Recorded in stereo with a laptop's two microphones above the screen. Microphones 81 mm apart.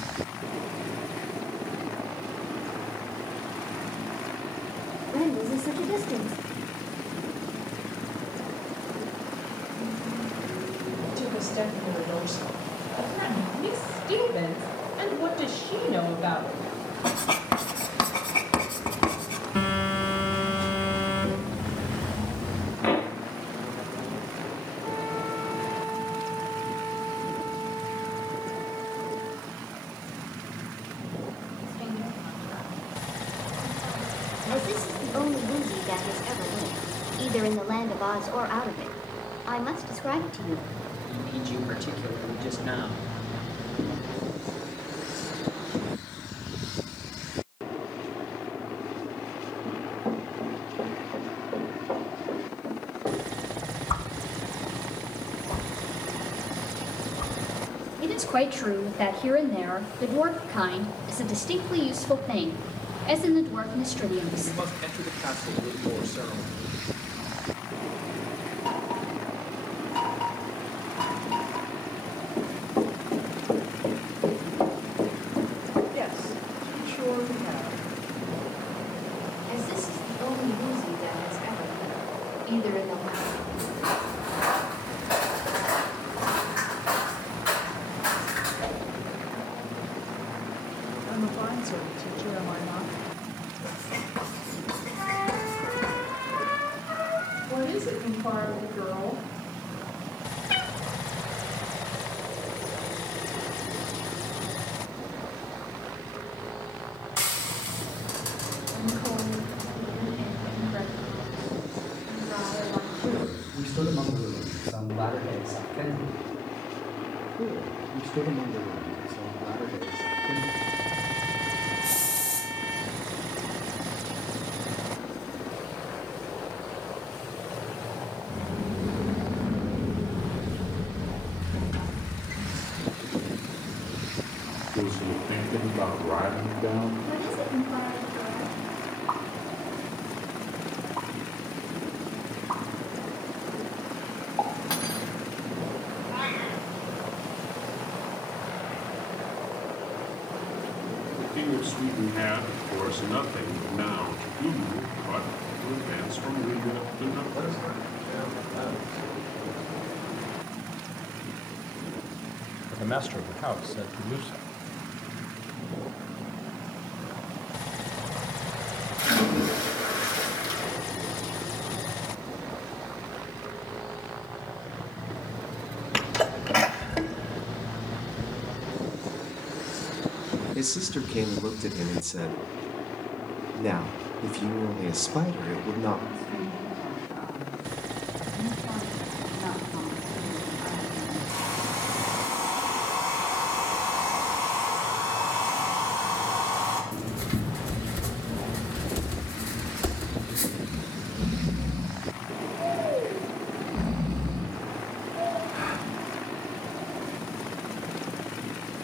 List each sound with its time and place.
5.1 s a woman speaking: 5° left (ahead or behind), 1.4 m
9.7 s singing: centre (ahead or behind), 5.5 m
11.1 s a woman speaking: 45° right (ahead or behind), 5.5 m
13.5 s a woman speaking: 60° left (ahead or behind), 1.4 m
17.0 s writing: 70° left (ahead or behind), 0.9 m
19.6 s a phone buzzing: 15° left (ahead or behind), 2 m
22.8 s a pop: 30° left (ahead or behind), 0.6 m
24.8 s a flute: 35° left (ahead or behind), 4 m
31.6 s a woman speaking: 15° left (ahead or behind), 5 m
34.5 s a woman speaking: 10° left (ahead or behind), 0.8 m
41.1 s a man speaking: 5° right (ahead or behind), 1.5 m
43.8 s a thud: 25° right (ahead or behind), 1.0 m
49.6 s running footsteps: 45° right (ahead or behind), 2 m; by 53.5 s 15° right (ahead or behind), 5 m
53.9 s a whoosh: 80° left, 0.7 m
58.0 s a woman speaking: 5° right (ahead or behind), 0.9 m
64.4 s a man speaking: 10° left (ahead or behind), 1.3 m
68.6 s knocking: 20° left (ahead or behind), 1.3 m
72.4 s running footsteps: 10° left (ahead or behind), 1.4 m; by 75.8 s 50° left (ahead or behind), 2.5 m
75.9 s a woman speaking: 25° right (ahead or behind), 2 m
79.5 s a woman speaking: 35° left (ahead or behind), 2 m
83.1 s footsteps: 5° right (ahead or behind), 5.5 m; by 88.5 s 30° right (ahead or behind), 8.5 m
88.6 s a whoosh: 25° right (ahead or behind), 3 m
91.1 s a woman speaking: 55° left (ahead or behind), 0.9 m
93.6 s writing: 40° right (ahead or behind), 4.5 m
94.9 s a trumpet: 45° right (ahead or behind), 5 m
97.5 s a woman speaking: 40° left (ahead or behind), 2.5 m
100.5 s a cat meowing: 45° left (ahead or behind), 0.7 m
107.2 s frying: 30° left (ahead or behind), 2 m
108.7 s a woman speaking: 15° right (ahead or behind), 2.5 m
112.9 s a man speaking: 10° left (ahead or behind), 4 m
117.3 s a man speaking: 10° left (ahead or behind), 0.7 m
119.8 s a violin: 30° right (ahead or behind), 2.5 m
121.8 s a hiss: 5° right (ahead or behind), 4.5 m
128.3 s a sliding door: 50° left (ahead or behind), 4 m
134.7 s a man speaking: 55° right (ahead or behind), 2 m
137.1 s a woman speaking: 40° right (ahead or behind), 6 m
139.1 s a pop: 5° right (ahead or behind), 1.4 m
144.7 s cutlery clinking: 55° left (ahead or behind), 0.8 m
146.1 s a cat meowing: 25° right (ahead or behind), 5 m
151.2 s a man speaking: 15° left (ahead or behind), 2 m
157.3 s a man speaking: 35° left (ahead or behind), 3 m
162.7 s a man speaking: 10° left (ahead or behind), 0.7 m
169.0 s a splash: 45° left (ahead or behind), 3 m
175.9 s a sneeze: 5° left (ahead or behind), 0.8 m
180.6 s a man speaking: 5° right (ahead or behind), 0.6 m
186.1 s a woman speaking: 40° left (ahead or behind), 4 m
191.3 s a hair dryer: 40° left (ahead or behind), 3 m
196.9 s writing: 40° right (ahead or behind), 1.7 m
200.6 s snoring: 65° right (ahead or behind), 0.6 m
205.5 s a gasp: 5° left (ahead or behind), 3 m